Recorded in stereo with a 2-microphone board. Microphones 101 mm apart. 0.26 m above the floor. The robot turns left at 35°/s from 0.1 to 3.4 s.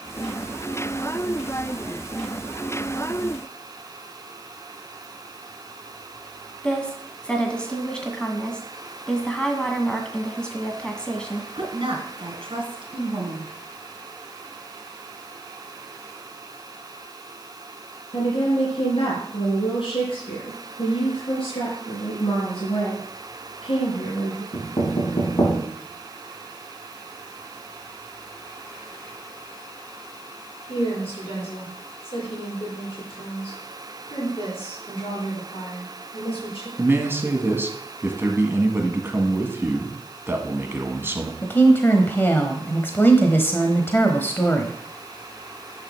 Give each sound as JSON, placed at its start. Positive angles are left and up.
{"t": 6.6, "sound": "a woman speaking", "side_deg": 10, "distance_m": 1.8}
{"t": 11.6, "sound": "a woman speaking", "side_deg": -65, "distance_m": 3.0}
{"t": 18.1, "sound": "a woman speaking", "side_deg": 60, "distance_m": 4.0}
{"t": 24.5, "sound": "knocking", "side_deg": 75, "distance_m": 6.0}
{"t": 30.7, "sound": "a woman speaking", "side_deg": 65, "distance_m": 6.0}
{"t": 36.8, "sound": "a man speaking", "side_deg": -25, "distance_m": 1.6}
{"t": 41.4, "sound": "a woman speaking", "side_deg": 20, "distance_m": 1.0}